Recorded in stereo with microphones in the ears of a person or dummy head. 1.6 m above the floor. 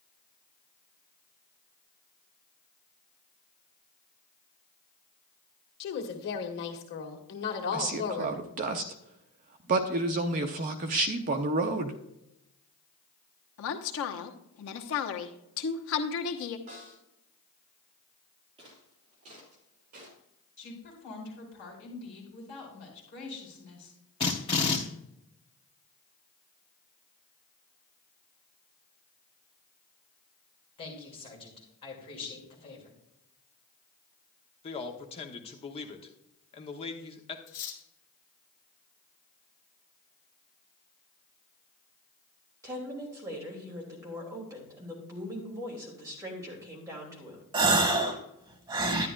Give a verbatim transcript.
She was a very nice girl, and not at I all see a cloud forward. of dust, but it is only a flock of sheep on the road. A month's trial, and then a salary, two hundred a year. She performed her part indeed without much graciousness. Thank you, Sergeant. I appreciate the favor. They all pretended to believe it, and the ladies at... Ten minutes later, he heard the door opened, and the booming voice of the stranger came down to him.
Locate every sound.
5.8 s a woman speaking: 60° left (ahead or behind), 1.6 m
7.7 s a man speaking: 30° right (ahead or behind), 0.6 m
13.6 s a woman speaking: 65° left (ahead or behind), 1.1 m
16.7 s a snare drum: 40° right (ahead or behind), 4.5 m
18.6 s footsteps: 25° right (ahead or behind), 3 m; by 20.2 s 40° right (ahead or behind), 2 m
20.6 s a woman speaking: 40° left (ahead or behind), 4 m
24.2 s a drill: 20° left (ahead or behind), 0.6 m
30.8 s a woman speaking: 30° left (ahead or behind), 2.5 m
34.6 s a man speaking: 30° left (ahead or behind), 0.9 m
37.5 s cutlery clinking: 40° left (ahead or behind), 1.1 m
42.6 s a woman speaking: 15° right (ahead or behind), 2.5 m
47.5 s a gasp: 20° right (ahead or behind), 0.9 m